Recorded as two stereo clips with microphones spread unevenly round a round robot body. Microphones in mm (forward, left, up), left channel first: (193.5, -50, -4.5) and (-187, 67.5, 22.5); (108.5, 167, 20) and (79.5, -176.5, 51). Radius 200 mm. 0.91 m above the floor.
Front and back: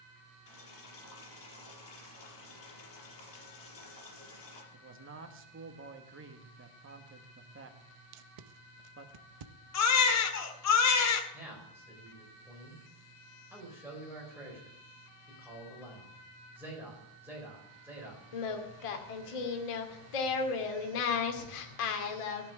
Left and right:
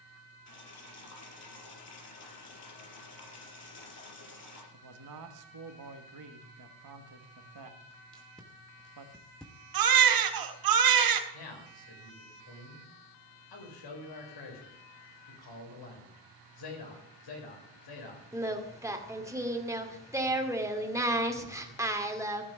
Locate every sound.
0.5 s boiling: 40° left, 4.5 m
4.7 s a man speaking: 135° right, 1.3 m
8.1 s tape being pulled: 170° left, 0.9 m
9.7 s a baby crying: 70° right, 1.5 m
11.3 s a man speaking: 80° left, 5 m
18.3 s singing: 10° right, 1.9 m